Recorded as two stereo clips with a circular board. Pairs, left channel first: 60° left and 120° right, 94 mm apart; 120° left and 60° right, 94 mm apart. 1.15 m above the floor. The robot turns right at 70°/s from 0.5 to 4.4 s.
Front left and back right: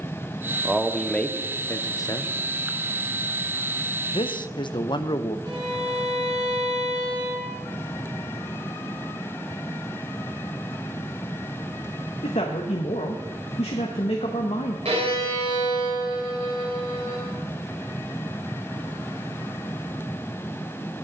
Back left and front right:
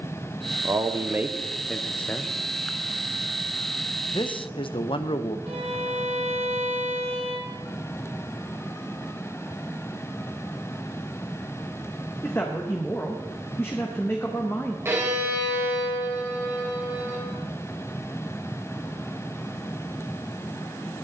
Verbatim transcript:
all we make is accept. This is the one reward. If that were immoral, we should have to make up our mind.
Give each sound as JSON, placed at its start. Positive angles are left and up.
{"t": 0.6, "sound": "a man speaking", "azimuth_deg": -40, "distance_m": 0.7}
{"t": 4.1, "sound": "a man speaking", "azimuth_deg": 75, "distance_m": 0.7}
{"t": 5.5, "sound": "a violin", "azimuth_deg": -75, "distance_m": 2.0}
{"t": 12.2, "sound": "a man speaking", "azimuth_deg": 55, "distance_m": 1.0}
{"t": 14.8, "sound": "a violin", "azimuth_deg": -125, "distance_m": 3.5}